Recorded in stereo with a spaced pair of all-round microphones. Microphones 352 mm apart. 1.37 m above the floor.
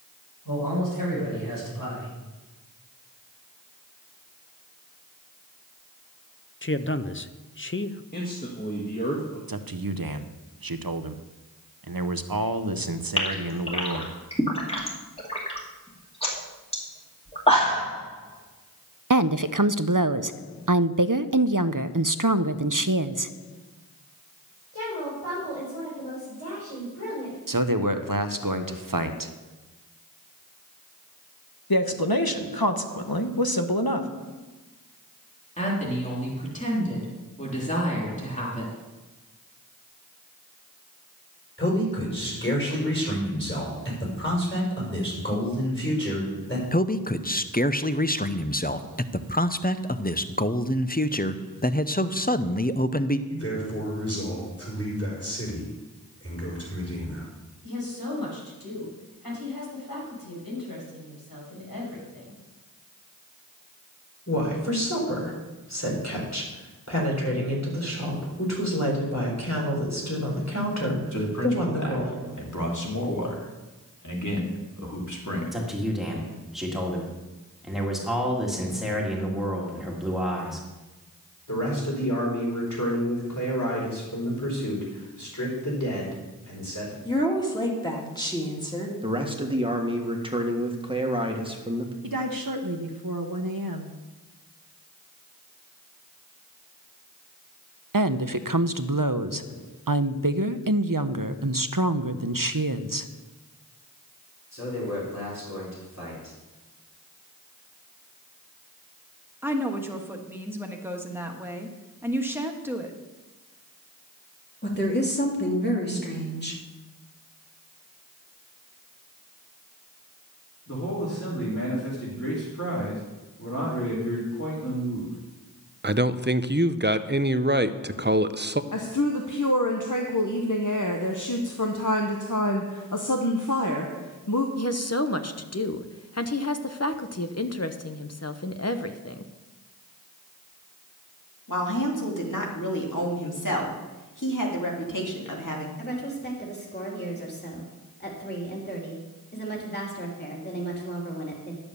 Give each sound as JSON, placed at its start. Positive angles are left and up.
{"t": 0.5, "sound": "a man speaking", "side_deg": 75, "distance_m": 7.0}
{"t": 6.6, "sound": "a man speaking", "side_deg": 35, "distance_m": 0.6}
{"t": 8.1, "sound": "a man speaking", "side_deg": 25, "distance_m": 1.6}
{"t": 9.5, "sound": "a man speaking", "side_deg": -75, "distance_m": 0.8}
{"t": 13.2, "sound": "a gasp", "side_deg": 15, "distance_m": 2.5}
{"t": 19.1, "sound": "a woman speaking", "side_deg": -60, "distance_m": 0.5}
{"t": 24.7, "sound": "a woman speaking", "side_deg": 45, "distance_m": 6.0}
{"t": 27.5, "sound": "a man speaking", "side_deg": -65, "distance_m": 0.9}
{"t": 31.7, "sound": "a woman speaking", "side_deg": 85, "distance_m": 1.1}
{"t": 35.6, "sound": "a woman speaking", "side_deg": 20, "distance_m": 3.5}
{"t": 41.6, "sound": "a man speaking", "side_deg": 30, "distance_m": 6.0}
{"t": 46.7, "sound": "a man speaking", "side_deg": 25, "distance_m": 0.5}
{"t": 53.3, "sound": "a man speaking", "side_deg": 40, "distance_m": 4.5}
{"t": 57.6, "sound": "a woman speaking", "side_deg": 80, "distance_m": 5.5}
{"t": 64.3, "sound": "a woman speaking", "side_deg": 50, "distance_m": 4.0}
{"t": 71.1, "sound": "a man speaking", "side_deg": 55, "distance_m": 2.5}
{"t": 75.5, "sound": "a man speaking", "side_deg": 0, "distance_m": 2.0}
{"t": 81.5, "sound": "a man speaking", "side_deg": 60, "distance_m": 4.5}
{"t": 87.0, "sound": "a woman speaking", "side_deg": 10, "distance_m": 2.5}
{"t": 89.0, "sound": "a man speaking", "side_deg": -15, "distance_m": 1.6}
{"t": 92.0, "sound": "a woman speaking", "side_deg": -75, "distance_m": 1.0}
{"t": 97.9, "sound": "a woman speaking", "side_deg": -65, "distance_m": 0.7}
{"t": 104.5, "sound": "a man speaking", "side_deg": 50, "distance_m": 4.0}
{"t": 109.4, "sound": "a woman speaking", "side_deg": -5, "distance_m": 1.4}
{"t": 114.6, "sound": "a woman speaking", "side_deg": 30, "distance_m": 2.5}
{"t": 120.7, "sound": "a man speaking", "side_deg": 40, "distance_m": 3.0}
{"t": 125.8, "sound": "a man speaking", "side_deg": -30, "distance_m": 0.5}
{"t": 128.7, "sound": "a woman speaking", "side_deg": 60, "distance_m": 0.9}
{"t": 134.6, "sound": "a woman speaking", "side_deg": 45, "distance_m": 0.8}
{"t": 141.5, "sound": "a woman speaking", "side_deg": 60, "distance_m": 2.5}
{"t": 145.8, "sound": "a woman speaking", "side_deg": 30, "distance_m": 3.0}